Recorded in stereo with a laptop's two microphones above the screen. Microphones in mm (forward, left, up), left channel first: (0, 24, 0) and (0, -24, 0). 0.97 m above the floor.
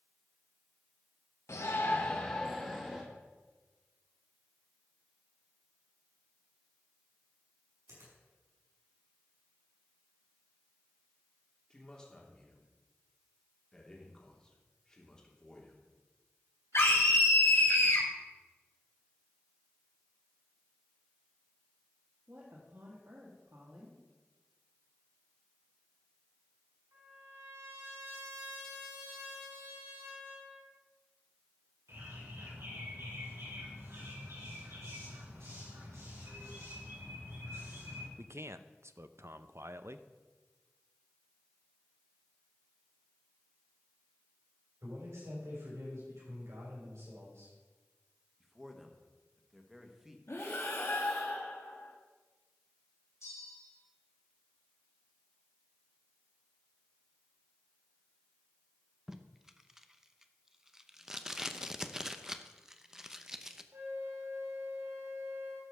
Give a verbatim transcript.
She must not meet him. At any cost, she must avoid him. What upon earth, Polly? We can't, spoke Tom quietly. To what extent they forgive is between God and themselves. Before them, at their very feet.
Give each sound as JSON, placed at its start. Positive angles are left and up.
{"t": 1.5, "sound": "a shout", "side_deg": 70, "distance_m": 0.9}
{"t": 7.9, "sound": "a finger snap", "side_deg": -85, "distance_m": 6.0}
{"t": 11.7, "sound": "a man speaking", "side_deg": 15, "distance_m": 3.0}
{"t": 16.7, "sound": "a scream", "side_deg": 65, "distance_m": 3.5}
{"t": 22.3, "sound": "a woman speaking", "side_deg": -70, "distance_m": 1.7}
{"t": 26.9, "sound": "a trumpet", "side_deg": -80, "distance_m": 5.5}
{"t": 31.9, "sound": "a bird", "side_deg": -75, "distance_m": 4.5}
{"t": 38.2, "sound": "a man speaking", "side_deg": -65, "distance_m": 0.5}
{"t": 44.8, "sound": "a man speaking", "side_deg": -80, "distance_m": 6.0}
{"t": 48.4, "sound": "a man speaking", "side_deg": -5, "distance_m": 1.0}
{"t": 50.3, "sound": "breathing", "side_deg": 60, "distance_m": 1.9}
{"t": 53.2, "sound": "a bell", "side_deg": 80, "distance_m": 2.5}
{"t": 59.1, "sound": "tape being pulled", "side_deg": -10, "distance_m": 0.7}
{"t": 63.7, "sound": "a flute", "side_deg": -70, "distance_m": 2.5}